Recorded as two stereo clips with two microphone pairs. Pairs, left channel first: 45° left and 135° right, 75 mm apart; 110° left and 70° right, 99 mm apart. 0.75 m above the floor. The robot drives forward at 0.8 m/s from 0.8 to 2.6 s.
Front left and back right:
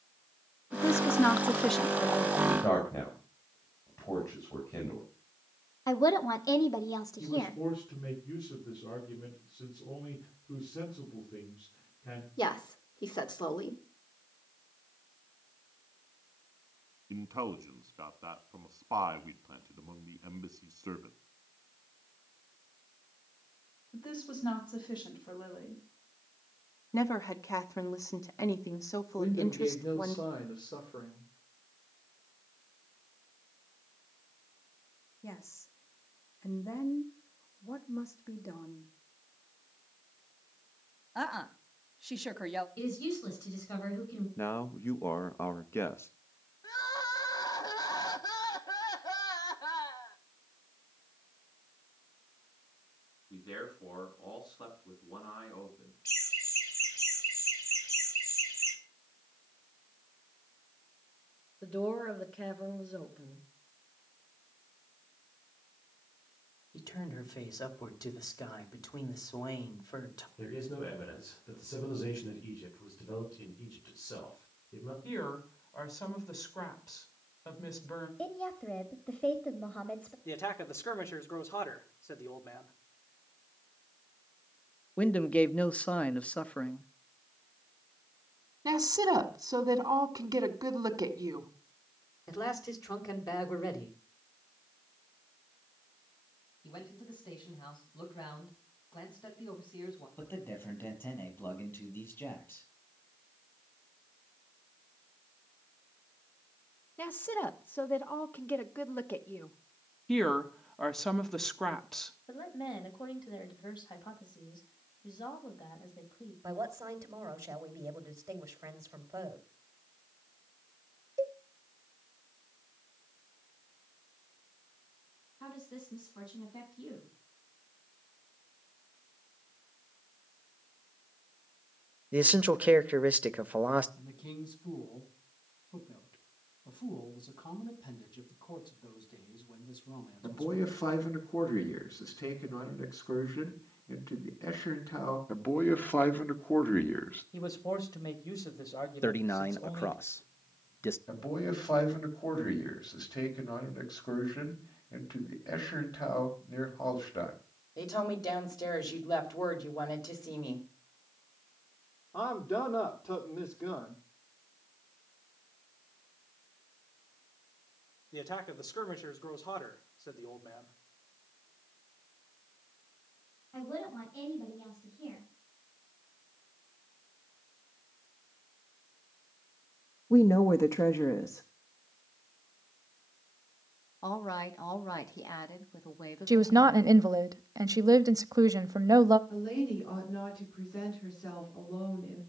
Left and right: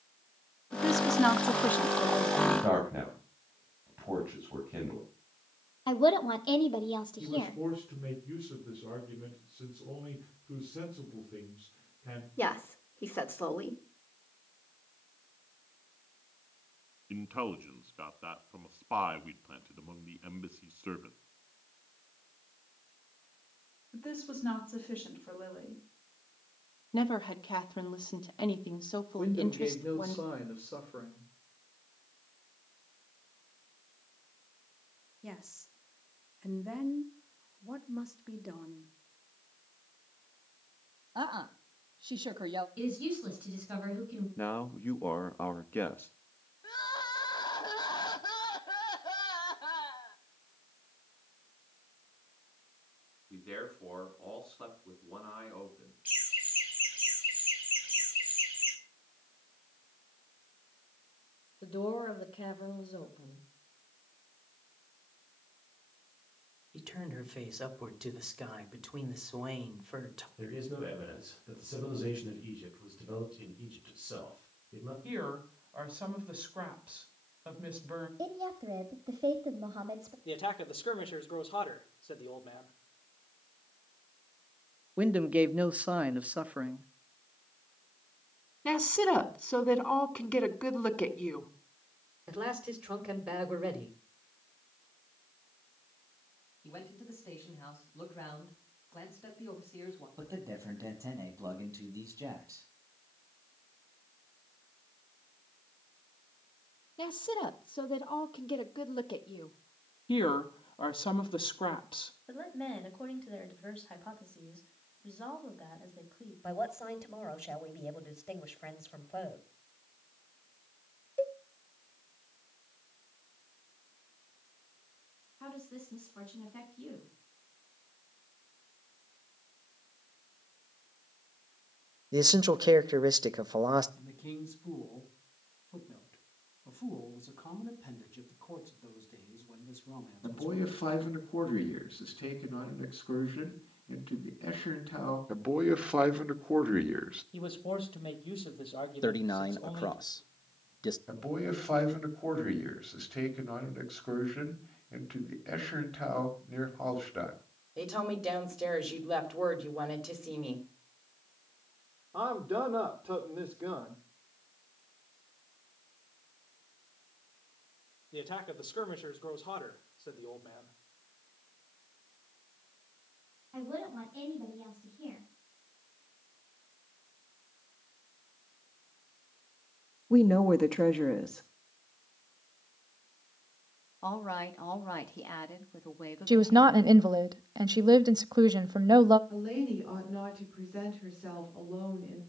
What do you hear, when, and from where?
0.7 s a woman speaking: 10° left, 1.0 m; by 2.3 s 165° left, 0.8 m
2.4 s a man speaking: straight ahead, 7 m
5.9 s a woman speaking: 75° left, 1.7 m
7.2 s a man speaking: 15° left, 9.5 m
12.4 s a woman speaking: 40° left, 2 m
17.1 s a man speaking: 140° right, 1.2 m
23.9 s a woman speaking: 35° left, 5.5 m
26.9 s a woman speaking: 80° left, 1.4 m
29.2 s a man speaking: 40° left, 2.5 m
35.2 s a woman speaking: 10° left, 1.6 m
41.1 s a woman speaking: 45° right, 1.2 m
42.8 s a woman speaking: straight ahead, 8 m
44.4 s a man speaking: 50° left, 0.8 m
46.6 s crying: 70° left, 1.2 m
53.3 s a man speaking: 25° left, 7 m
56.0 s laughter: straight ahead, 5 m
61.6 s a woman speaking: 115° left, 2.5 m
66.7 s a man speaking: 10° left, 3 m
70.4 s a man speaking: 10° left, 9 m
75.0 s a woman speaking: 5° left, 5 m
78.2 s a woman speaking: 25° right, 1.5 m
80.2 s a man speaking: 95° left, 2.5 m
85.0 s a man speaking: 15° right, 0.7 m
88.7 s a woman speaking: 175° right, 2 m
92.3 s a man speaking: 5° left, 3 m
96.6 s a man speaking: 45° left, 6.5 m
100.2 s a man speaking: 15° right, 6 m
107.0 s a woman speaking: 105° left, 1.6 m
110.1 s a woman speaking: 130° left, 1.7 m
112.3 s a woman speaking: 30° left, 4 m
116.4 s a woman speaking: 170° left, 2.5 m
121.2 s a cowbell: straight behind, 1.6 m
125.4 s a woman speaking: 30° left, 7 m
132.1 s a man speaking: 70° right, 0.8 m
134.0 s a man speaking: 45° left, 4.5 m
140.2 s a man speaking: 85° left, 6 m
145.3 s a man speaking: 5° right, 1.4 m
147.3 s a man speaking: 85° left, 3 m
149.0 s a man speaking: 80° left, 0.6 m
151.1 s a man speaking: 20° left, 4 m
157.8 s a woman speaking: 15° left, 3.5 m
162.1 s a man speaking: straight ahead, 1.8 m
168.1 s a man speaking: 70° left, 2.5 m
173.5 s a woman speaking: straight ahead, 9.5 m
180.1 s a woman speaking: 25° left, 1.0 m
184.0 s a woman speaking: 55° left, 1.5 m
186.3 s a woman speaking: 105° right, 0.8 m
189.3 s a woman speaking: 15° left, 9 m